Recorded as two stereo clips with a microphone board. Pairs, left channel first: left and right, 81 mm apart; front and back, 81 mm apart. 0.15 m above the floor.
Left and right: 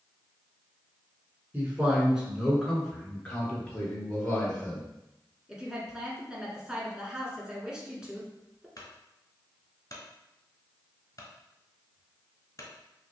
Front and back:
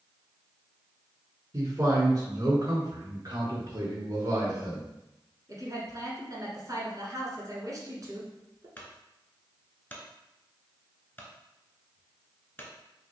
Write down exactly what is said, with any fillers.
He finds no comfort in contemplating Leviathan. If you had planted them at the side of the house as I wished you to,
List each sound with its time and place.
1.5 s a man speaking: 155° right, 1.6 m; by 4.8 s 140° left, 2.5 m
5.5 s a woman speaking: 170° right, 1.5 m
8.8 s a clunk: 65° left, 1.0 m